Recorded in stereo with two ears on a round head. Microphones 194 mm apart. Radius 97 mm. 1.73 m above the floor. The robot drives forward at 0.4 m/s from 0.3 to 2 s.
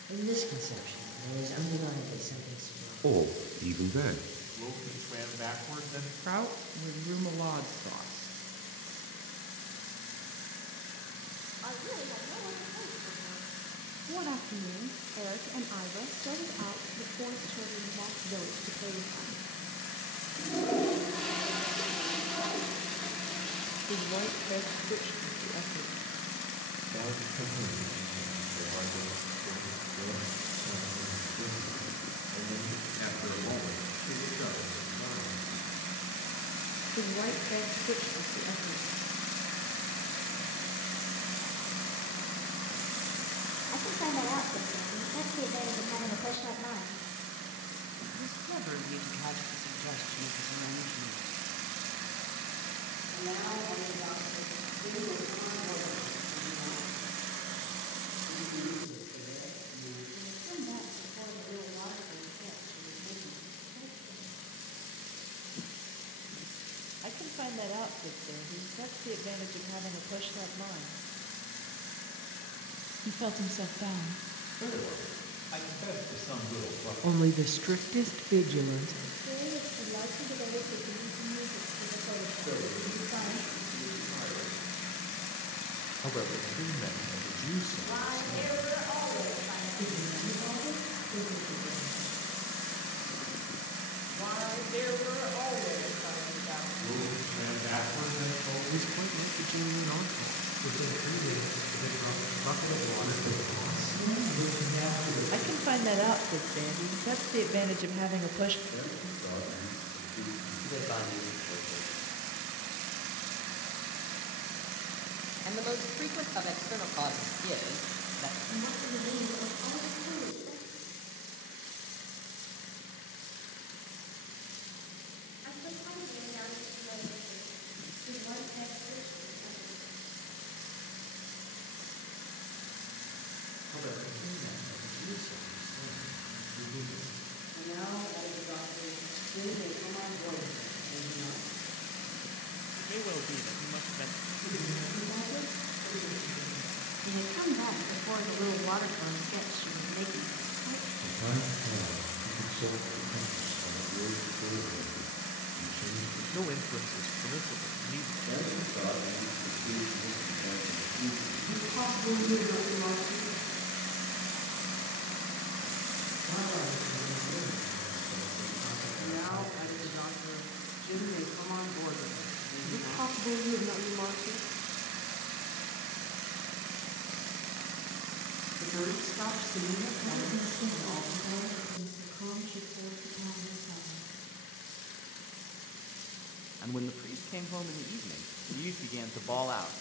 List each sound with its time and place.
0.1 s a man speaking: 60° right (ahead or behind), 1.2 m; by 2.9 s 40° right (ahead or behind), 1.6 m
3.0 s a man speaking: 80° right, 0.7 m
4.5 s a man speaking: 15° right (ahead or behind), 1.7 m
6.2 s a woman speaking: 50° right (ahead or behind), 0.6 m
11.6 s a woman speaking: 20° right (ahead or behind), 1.5 m
14.1 s a woman speaking: 20° right (ahead or behind), 0.7 m
20.4 s a toilet flushing: centre (ahead or behind), 0.9 m
23.9 s a woman speaking: 30° left (ahead or behind), 0.9 m
26.9 s a man speaking: 35° right (ahead or behind), 1.7 m
33.0 s a man speaking: 65° left (ahead or behind), 1.9 m
37.0 s a woman speaking: 40° left (ahead or behind), 0.8 m
43.7 s a woman speaking: 10° left (ahead or behind), 1.3 m
48.1 s a woman speaking: 80° right, 0.8 m
53.1 s a man speaking: 25° right (ahead or behind), 5.5 m
58.3 s a man speaking: 80° right, 4.5 m
60.1 s a woman speaking: 35° right (ahead or behind), 3 m
67.0 s a woman speaking: 30° right (ahead or behind), 0.9 m
73.0 s a woman speaking: 30° right (ahead or behind), 0.7 m
74.6 s a man speaking: 20° left (ahead or behind), 2.5 m
77.0 s a woman speaking: 60° right (ahead or behind), 0.5 m
79.0 s a woman speaking: 40° right (ahead or behind), 1.0 m
82.4 s a man speaking: 30° right (ahead or behind), 3 m
86.0 s a man speaking: 15° left (ahead or behind), 1.2 m
87.9 s a woman speaking: 80° left, 3 m
89.8 s a woman speaking: 20° right (ahead or behind), 3 m
94.2 s a woman speaking: centre (ahead or behind), 3.5 m
96.8 s a man speaking: 10° right (ahead or behind), 5 m
98.7 s a man speaking: 85° right, 0.7 m
100.6 s a man speaking: 75° left (ahead or behind), 1.7 m
103.0 s a man speaking: 70° right (ahead or behind), 7 m
105.3 s a woman speaking: 35° right (ahead or behind), 0.9 m
108.7 s a man speaking: 55° left (ahead or behind), 2 m
110.6 s a man speaking: 25° left (ahead or behind), 1.8 m
115.5 s a man speaking: 15° right (ahead or behind), 1.2 m
118.5 s a woman speaking: 55° right (ahead or behind), 2 m
125.4 s a woman speaking: 45° left (ahead or behind), 4.5 m
128.1 s a woman speaking: 60° right (ahead or behind), 5 m
133.7 s a man speaking: 80° right, 2.5 m
137.5 s a man speaking: 60° left (ahead or behind), 4.5 m
142.8 s a man speaking: 40° left (ahead or behind), 0.7 m
144.4 s a woman speaking: 45° left (ahead or behind), 4.5 m
147.1 s a woman speaking: 80° right, 1.1 m
151.0 s a man speaking: 50° right (ahead or behind), 1.2 m
156.3 s a man speaking: 5° left (ahead or behind), 0.5 m
158.2 s a man speaking: 55° right (ahead or behind), 3 m
161.4 s a woman speaking: 70° right (ahead or behind), 3.5 m
166.2 s a man speaking: 90° right, 6.5 m
169.0 s a man speaking: 70° left (ahead or behind), 1.1 m
172.6 s a woman speaking: 20° right (ahead or behind), 0.9 m
178.6 s a woman speaking: 5° left (ahead or behind), 2.5 m
180.0 s a woman speaking: 80° right, 2.5 m
186.6 s a man speaking: 15° left (ahead or behind), 0.6 m